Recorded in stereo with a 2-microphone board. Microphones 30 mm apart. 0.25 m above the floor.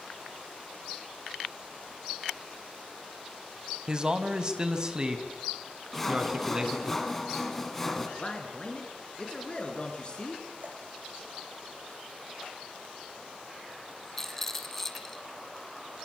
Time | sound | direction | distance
3.9 | a man speaking | 25° right (ahead or behind) | 1.9 m
5.9 | sawing | 5° left (ahead or behind) | 2.5 m
8.2 | a man speaking | 30° left (ahead or behind) | 4 m
10.6 | dripping | 65° right (ahead or behind) | 4 m
14.2 | a rattle | 10° left (ahead or behind) | 1.3 m